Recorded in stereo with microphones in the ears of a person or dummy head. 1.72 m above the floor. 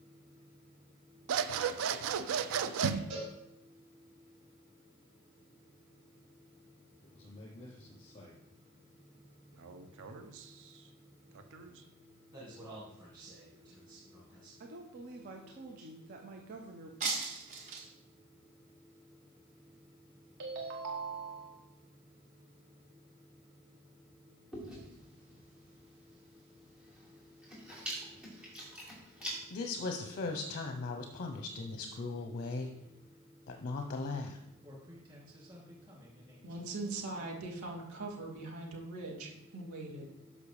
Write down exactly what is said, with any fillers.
a magnificent sight. All cowards? Doctors? That is what all the French say, Monsieur Ronquest. I don't believe I told you that my governor... This was the first time I was punished in this cruel way, but not the last. Or pretenses unbecoming in eighteen... Once inside, they found cover behind a ridge and waited.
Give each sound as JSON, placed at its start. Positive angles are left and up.
{"t": 1.3, "sound": "scissors", "side_deg": -70, "distance_m": 0.6}
{"t": 3.1, "sound": "a cowbell", "side_deg": -35, "distance_m": 4.5}
{"t": 7.0, "sound": "a man speaking", "side_deg": 35, "distance_m": 4.0}
{"t": 9.5, "sound": "a man speaking", "side_deg": -70, "distance_m": 1.0}
{"t": 12.3, "sound": "a man speaking", "side_deg": -20, "distance_m": 1.9}
{"t": 14.6, "sound": "a woman speaking", "side_deg": -45, "distance_m": 0.8}
{"t": 17.0, "sound": "breaking glass", "side_deg": -30, "distance_m": 1.0}
{"t": 20.4, "sound": "a ringtone", "side_deg": -50, "distance_m": 1.4}
{"t": 24.5, "sound": "chewing", "side_deg": -5, "distance_m": 2.5}
{"t": 29.5, "sound": "a woman speaking", "side_deg": 50, "distance_m": 0.9}
{"t": 34.6, "sound": "a man speaking", "side_deg": -25, "distance_m": 3.0}
{"t": 36.4, "sound": "a woman speaking", "side_deg": -80, "distance_m": 2.5}